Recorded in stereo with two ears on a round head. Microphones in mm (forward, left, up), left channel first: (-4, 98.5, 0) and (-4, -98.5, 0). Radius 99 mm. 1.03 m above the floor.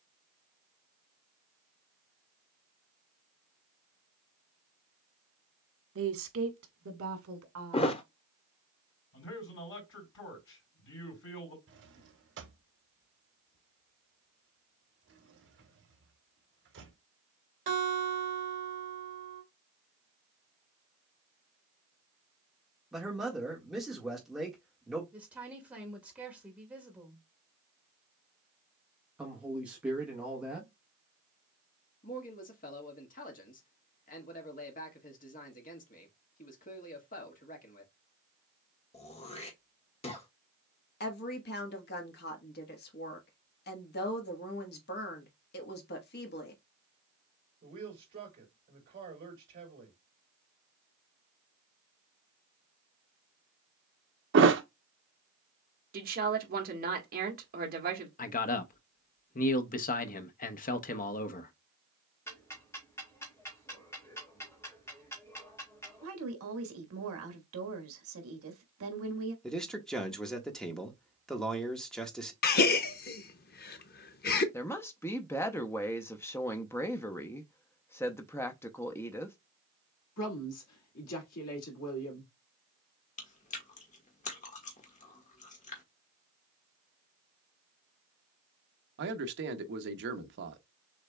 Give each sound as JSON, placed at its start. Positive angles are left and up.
{"t": 6.0, "sound": "a woman speaking", "side_deg": -65, "distance_m": 1.3}
{"t": 7.7, "sound": "a thud", "side_deg": 25, "distance_m": 0.7}
{"t": 9.1, "sound": "a man speaking", "side_deg": 65, "distance_m": 3.5}
{"t": 11.7, "sound": "a drawer", "side_deg": -60, "distance_m": 1.4}
{"t": 17.7, "sound": "a guitar", "side_deg": -40, "distance_m": 3.5}
{"t": 22.9, "sound": "a man speaking", "side_deg": 0, "distance_m": 1.6}
{"t": 25.1, "sound": "a woman speaking", "side_deg": -5, "distance_m": 1.9}
{"t": 29.2, "sound": "a man speaking", "side_deg": -5, "distance_m": 1.1}
{"t": 32.0, "sound": "a man speaking", "side_deg": 40, "distance_m": 1.5}
{"t": 38.9, "sound": "throat clearing", "side_deg": 30, "distance_m": 1.3}
{"t": 41.0, "sound": "a woman speaking", "side_deg": 50, "distance_m": 1.4}
{"t": 47.6, "sound": "a man speaking", "side_deg": -40, "distance_m": 3.5}
{"t": 54.3, "sound": "a thud", "side_deg": -60, "distance_m": 1.1}
{"t": 55.9, "sound": "a woman speaking", "side_deg": -45, "distance_m": 1.6}
{"t": 58.2, "sound": "a man speaking", "side_deg": 40, "distance_m": 0.8}
{"t": 62.3, "sound": "ticking", "side_deg": 10, "distance_m": 2.0}
{"t": 66.0, "sound": "a woman speaking", "side_deg": -70, "distance_m": 1.5}
{"t": 69.4, "sound": "a man speaking", "side_deg": 5, "distance_m": 1.1}
{"t": 72.4, "sound": "a gasp", "side_deg": 45, "distance_m": 0.7}
{"t": 74.5, "sound": "a woman speaking", "side_deg": 10, "distance_m": 0.6}
{"t": 80.2, "sound": "a woman speaking", "side_deg": 80, "distance_m": 2.0}
{"t": 83.2, "sound": "chewing", "side_deg": 35, "distance_m": 1.3}
{"t": 89.0, "sound": "a man speaking", "side_deg": -55, "distance_m": 0.9}